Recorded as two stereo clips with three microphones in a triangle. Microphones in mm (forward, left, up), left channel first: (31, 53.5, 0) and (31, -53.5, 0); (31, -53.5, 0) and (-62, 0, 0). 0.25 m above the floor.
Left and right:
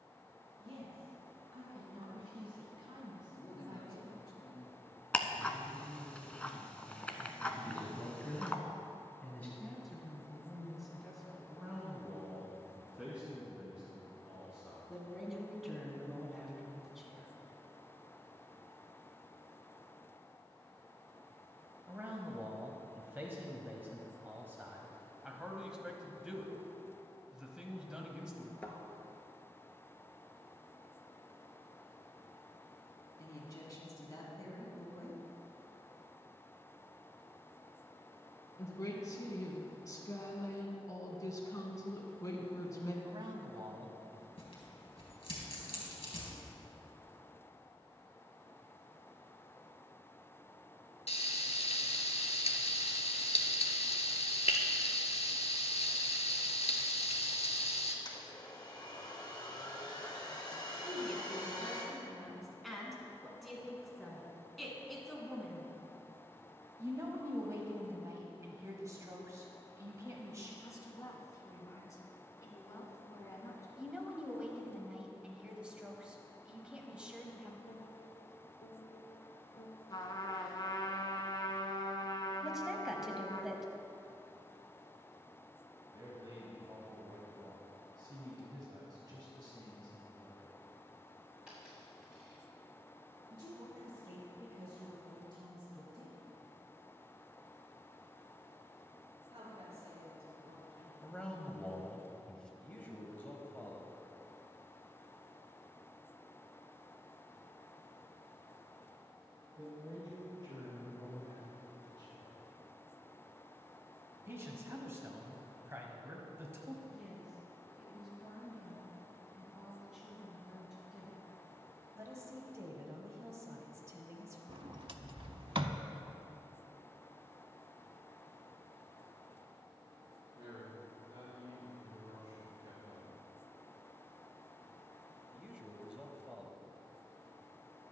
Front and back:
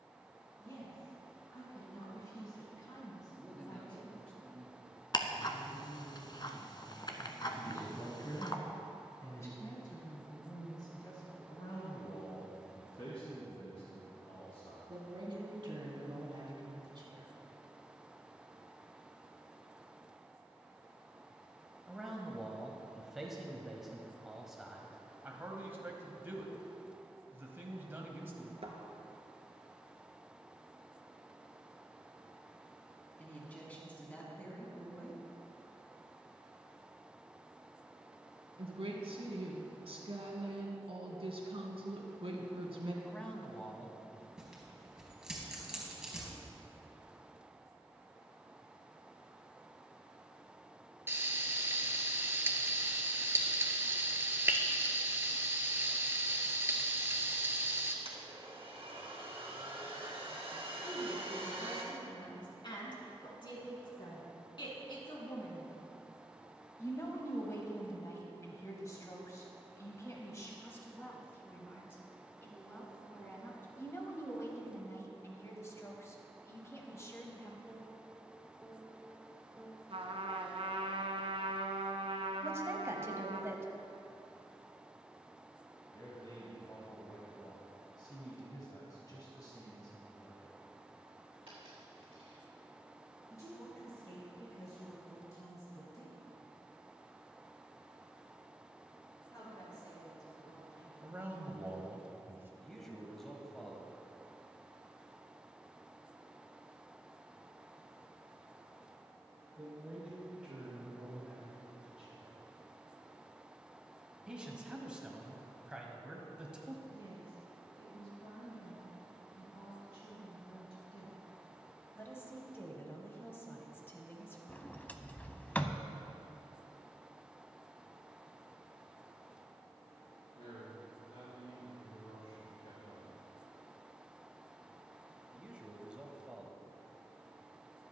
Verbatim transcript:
Yes, I could not refuse his kindness without difficulty. Use a blunt trimmer and expand to convenience just around the wall, facing the basin on all The sides. range will return without having to move the chair. Around the wall and facing the basin from all sides. I hardly expected to do it. The thing was done against the wall. Any objections to that theory, Leroy? The great city of Skyland, all disconsolate, great herdsmen. Around the wall and We have been dreadfully harassed, and what do you think, sir? It it's a woman. You know when you awaken in the night and hear the strokes and you can't move. She must be Wealth, he remarked. Eh, Wealth, what did I not? You know when you awaken in the night and hear the strokes and you can't be sure you haven't been. What's that got to do with it? Eric laid the bottle away on the wall, seeming to his eyes just the same as any other. Did you go to sleep because you were afraid Thomas lived it? How could I say that if it were like that? Around the wall and the usual result followed. The range will return without having to move the chair. Patience Heatherstone, cried Edward, the total. Yes, it was Barnabas, and all the children burned to death. Let us seek David on the hillsides tending his farm. Eric, that means Figaro should be kept out. The usual result followed.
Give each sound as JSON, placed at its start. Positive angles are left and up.
{"t": 0.6, "sound": "a woman speaking", "azimuth_deg": -85, "distance_m": 3.0}
{"t": 3.3, "sound": "a man speaking", "azimuth_deg": 50, "distance_m": 3.5}
{"t": 5.1, "sound": "ticking", "azimuth_deg": 15, "distance_m": 0.8}
{"t": 7.6, "sound": "a man speaking", "azimuth_deg": 20, "distance_m": 1.5}
{"t": 9.6, "sound": "a woman speaking", "azimuth_deg": 0, "distance_m": 2.0}
{"t": 11.5, "sound": "a man speaking", "azimuth_deg": -15, "distance_m": 1.9}
{"t": 14.9, "sound": "a man speaking", "azimuth_deg": -175, "distance_m": 2.5}
{"t": 21.9, "sound": "a man speaking", "azimuth_deg": -125, "distance_m": 1.0}
{"t": 25.2, "sound": "a man speaking", "azimuth_deg": -160, "distance_m": 1.1}
{"t": 28.6, "sound": "a thud", "azimuth_deg": 165, "distance_m": 1.4}
{"t": 33.2, "sound": "a woman speaking", "azimuth_deg": 45, "distance_m": 2.5}
{"t": 38.6, "sound": "a woman speaking", "azimuth_deg": 145, "distance_m": 1.9}
{"t": 43.0, "sound": "a man speaking", "azimuth_deg": -105, "distance_m": 1.3}
{"t": 44.4, "sound": "tearing paper", "azimuth_deg": 65, "distance_m": 3.5}
{"t": 51.1, "sound": "frying", "azimuth_deg": 80, "distance_m": 1.2}
{"t": 58.0, "sound": "a blender", "azimuth_deg": 135, "distance_m": 2.0}
{"t": 60.8, "sound": "a woman speaking", "azimuth_deg": 0, "distance_m": 2.5}
{"t": 66.8, "sound": "a woman speaking", "azimuth_deg": -60, "distance_m": 1.1}
{"t": 70.6, "sound": "a woman speaking", "azimuth_deg": 35, "distance_m": 2.0}
{"t": 73.8, "sound": "a woman speaking", "azimuth_deg": -20, "distance_m": 1.3}
{"t": 77.7, "sound": "a piano", "azimuth_deg": 75, "distance_m": 1.3}
{"t": 79.9, "sound": "a trumpet", "azimuth_deg": 135, "distance_m": 0.9}
{"t": 82.4, "sound": "a woman speaking", "azimuth_deg": -170, "distance_m": 1.2}
{"t": 85.9, "sound": "a man speaking", "azimuth_deg": -65, "distance_m": 1.8}
{"t": 91.5, "sound": "a dropped coin", "azimuth_deg": -170, "distance_m": 4.0}
{"t": 93.3, "sound": "a woman speaking", "azimuth_deg": -75, "distance_m": 1.9}
{"t": 99.3, "sound": "a woman speaking", "azimuth_deg": -80, "distance_m": 4.5}
{"t": 101.0, "sound": "a man speaking", "azimuth_deg": 150, "distance_m": 1.1}
{"t": 102.6, "sound": "a man speaking", "azimuth_deg": 50, "distance_m": 1.4}
{"t": 109.6, "sound": "a man speaking", "azimuth_deg": -130, "distance_m": 3.0}
{"t": 114.3, "sound": "a man speaking", "azimuth_deg": -135, "distance_m": 1.3}
{"t": 116.9, "sound": "a woman speaking", "azimuth_deg": -5, "distance_m": 4.5}
{"t": 122.0, "sound": "a woman speaking", "azimuth_deg": -75, "distance_m": 1.5}
{"t": 124.5, "sound": "a sliding door", "azimuth_deg": -100, "distance_m": 0.5}
{"t": 130.4, "sound": "a man speaking", "azimuth_deg": -40, "distance_m": 3.5}
{"t": 135.3, "sound": "a man speaking", "azimuth_deg": -150, "distance_m": 0.9}